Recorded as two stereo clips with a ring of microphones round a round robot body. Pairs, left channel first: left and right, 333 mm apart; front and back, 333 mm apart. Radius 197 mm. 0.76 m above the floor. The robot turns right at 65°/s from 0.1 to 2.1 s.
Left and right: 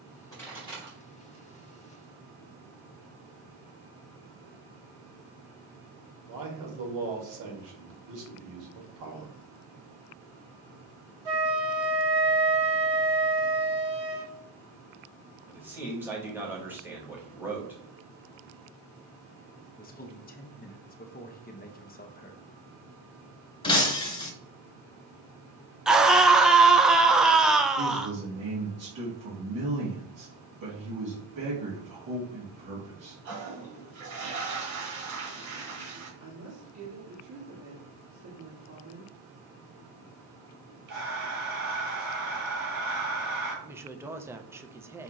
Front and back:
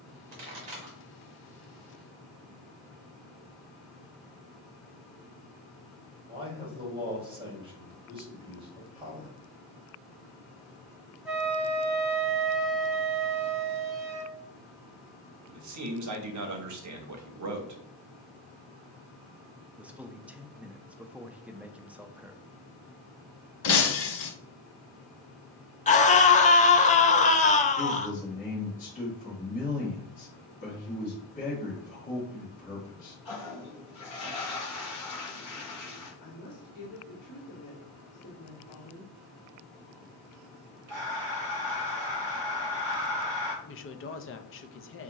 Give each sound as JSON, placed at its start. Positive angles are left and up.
{"t": 0.3, "sound": "a pop", "azimuth_deg": 170, "distance_m": 1.9}
{"t": 6.3, "sound": "a man speaking", "azimuth_deg": -105, "distance_m": 1.4}
{"t": 11.2, "sound": "a flute", "azimuth_deg": -90, "distance_m": 1.4}
{"t": 15.5, "sound": "a man speaking", "azimuth_deg": -175, "distance_m": 1.0}
{"t": 19.8, "sound": "a man speaking", "azimuth_deg": 100, "distance_m": 0.6}
{"t": 23.6, "sound": "breaking glass", "azimuth_deg": 15, "distance_m": 1.0}
{"t": 25.9, "sound": "a scream", "azimuth_deg": -5, "distance_m": 0.7}
{"t": 27.8, "sound": "a man speaking", "azimuth_deg": -65, "distance_m": 1.3}
{"t": 33.2, "sound": "a toilet flushing", "azimuth_deg": -50, "distance_m": 2.0}
{"t": 36.2, "sound": "a woman speaking", "azimuth_deg": -60, "distance_m": 1.6}
{"t": 40.9, "sound": "breathing", "azimuth_deg": -135, "distance_m": 1.0}
{"t": 43.6, "sound": "a woman speaking", "azimuth_deg": -10, "distance_m": 0.6}